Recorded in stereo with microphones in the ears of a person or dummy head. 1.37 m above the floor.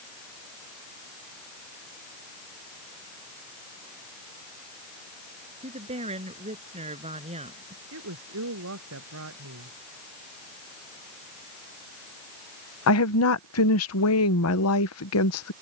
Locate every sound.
5.6 s a woman speaking: 30° right (ahead or behind)
7.9 s a woman speaking: 75° right (ahead or behind)
12.9 s a woman speaking: 80° left